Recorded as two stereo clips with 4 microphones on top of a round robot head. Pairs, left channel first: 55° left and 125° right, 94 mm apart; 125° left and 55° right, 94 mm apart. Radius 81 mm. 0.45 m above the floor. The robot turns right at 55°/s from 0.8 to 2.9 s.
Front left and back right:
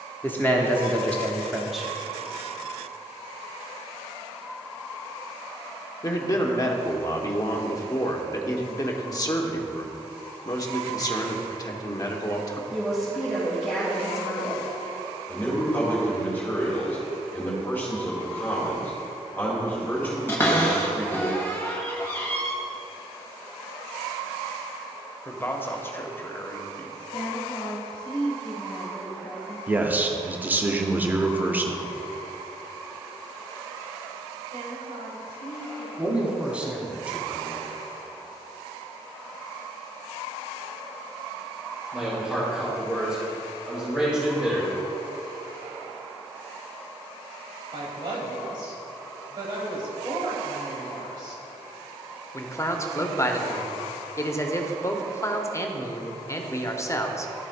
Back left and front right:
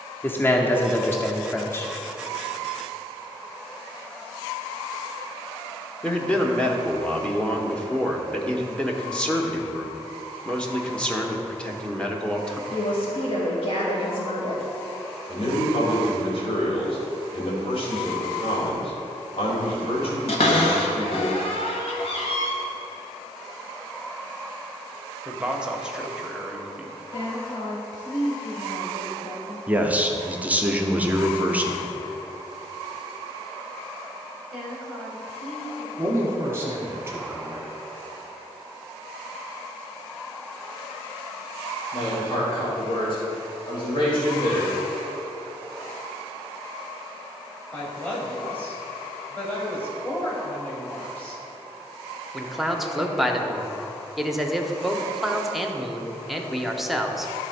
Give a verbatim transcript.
This man doesn't understand French. There had been a medical lobby long before, but it had been a conservative group, mostly concerned with protecting medical autonomy. He will speed up and gather his verdict. Many of his materials, in the persons of the Commons, on which virtually all people... The non-South Australia area would be... Salazar, please do not evade presence. Yes, his decision was irreversible. Salazar, please do not... Only for a sandwich, Your Honor. My own heart caught the words. I was enraged and bitter. By blood, yes. But I was for Henry Mars. When clouds float by the moon, it is as if both clouds and moon, and we ourselves,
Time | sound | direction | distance
0.2 | a man speaking | 100° left | 0.8 m
6.0 | a man speaking | 50° left | 0.8 m
12.7 | a woman speaking | 145° left | 1.9 m
15.3 | a man speaking | 125° left | 2 m
20.3 | a cupboard door | 120° left | 1.2 m
25.2 | a man speaking | 20° left | 0.9 m
27.1 | a woman speaking | 95° left | 1.7 m
29.7 | a man speaking | 95° right | 0.8 m
34.5 | a woman speaking | 145° right | 2.5 m
36.0 | a man speaking | 65° right | 1.2 m
41.9 | a man speaking | 155° left | 2.5 m
47.7 | a woman speaking | 160° right | 2.5 m
52.3 | a man speaking | 30° left | 0.8 m